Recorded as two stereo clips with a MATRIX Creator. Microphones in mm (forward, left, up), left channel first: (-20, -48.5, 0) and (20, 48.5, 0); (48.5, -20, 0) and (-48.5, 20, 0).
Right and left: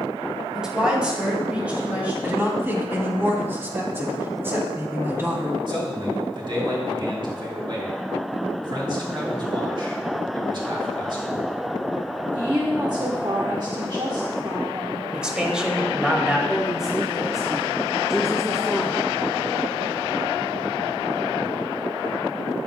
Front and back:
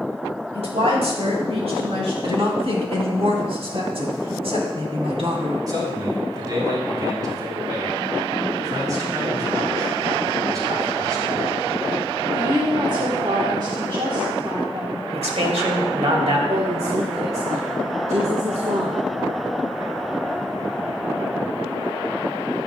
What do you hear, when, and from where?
0.5 s a woman speaking: 150° left, 3.5 m; by 2.1 s 140° left, 5 m
2.2 s a woman speaking: 135° left, 3 m
5.7 s a man speaking: 105° left, 4 m
12.3 s a woman speaking: 115° left, 1.2 m
15.1 s a man speaking: 150° left, 2 m
16.5 s a woman speaking: 150° left, 1.1 m